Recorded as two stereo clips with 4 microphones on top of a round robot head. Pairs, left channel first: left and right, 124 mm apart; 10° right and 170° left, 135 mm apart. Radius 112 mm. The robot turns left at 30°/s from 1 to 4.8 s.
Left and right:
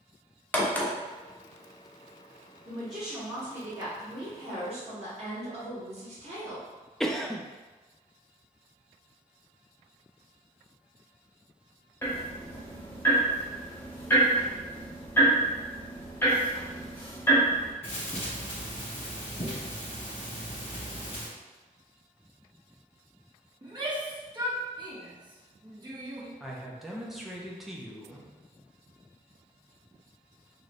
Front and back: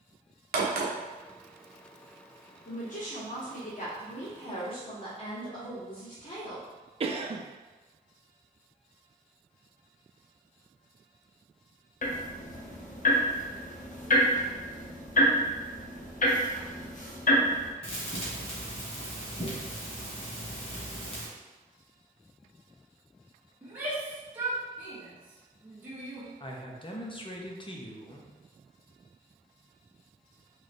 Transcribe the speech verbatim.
The magician wants me to get three hairs from the end of a Lucy's tail. Demonstrated to you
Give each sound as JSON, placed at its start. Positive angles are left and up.
{"t": 0.5, "sound": "a crack", "azimuth_deg": 165, "distance_m": 0.9}
{"t": 2.6, "sound": "a woman speaking", "azimuth_deg": 5, "distance_m": 1.7}
{"t": 7.0, "sound": "a cough", "azimuth_deg": 175, "distance_m": 0.5}
{"t": 12.0, "sound": "ticking", "azimuth_deg": 15, "distance_m": 0.8}
{"t": 17.8, "sound": "a thud", "azimuth_deg": 35, "distance_m": 1.4}
{"t": 23.6, "sound": "a shout", "azimuth_deg": -115, "distance_m": 1.1}
{"t": 26.4, "sound": "a man speaking", "azimuth_deg": -5, "distance_m": 0.7}